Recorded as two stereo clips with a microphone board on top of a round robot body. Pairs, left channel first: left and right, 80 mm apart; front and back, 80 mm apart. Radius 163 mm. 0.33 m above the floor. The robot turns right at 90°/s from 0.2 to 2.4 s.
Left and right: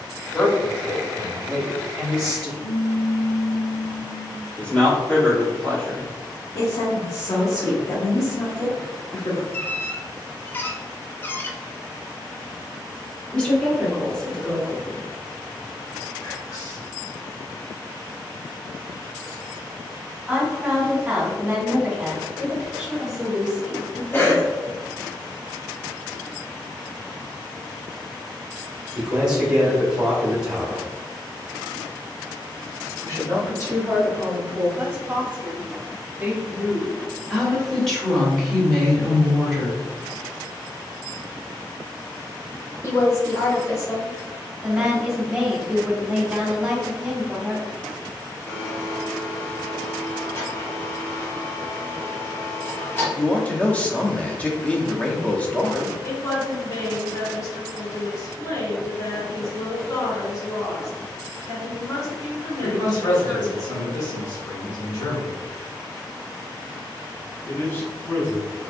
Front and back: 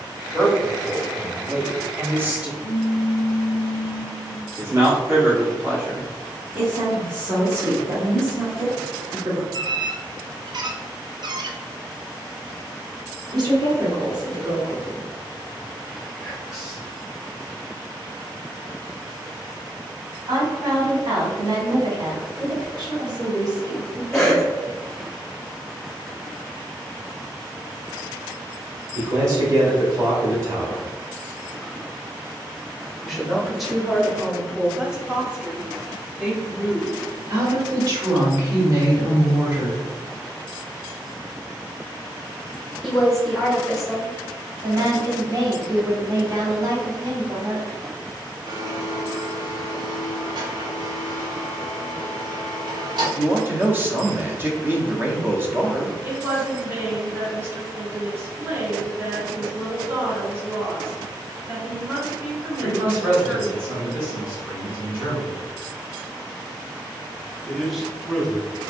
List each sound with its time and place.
0.3 s a man speaking: 30° left, 1.3 m; by 2.5 s 145° right, 1.3 m
2.6 s a pop: 100° left, 1.5 m
4.6 s a man speaking: 150° left, 1.6 m
6.5 s a woman speaking: 125° left, 1.3 m
9.5 s a squeak: 155° left, 0.6 m
13.3 s a woman speaking: 165° left, 1.5 m
16.2 s whispering: 100° left, 1.9 m
20.3 s a woman speaking: 165° right, 1.9 m
24.1 s a cough: 75° left, 1.6 m
28.9 s a man speaking: 165° right, 1.3 m
33.0 s a woman speaking: 95° left, 1.8 m
34.8 s a woman speaking: 120° right, 1.0 m
37.3 s a woman speaking: 175° left, 1.9 m
42.8 s a woman speaking: 90° left, 1.7 m
44.6 s a woman speaking: 165° right, 1.7 m
48.5 s a blender: 150° left, 1.2 m
53.2 s a man speaking: 145° left, 1.0 m
56.0 s a woman speaking: 125° left, 1.8 m
62.6 s a man speaking: 120° left, 1.9 m
67.5 s a man speaking: 95° left, 1.3 m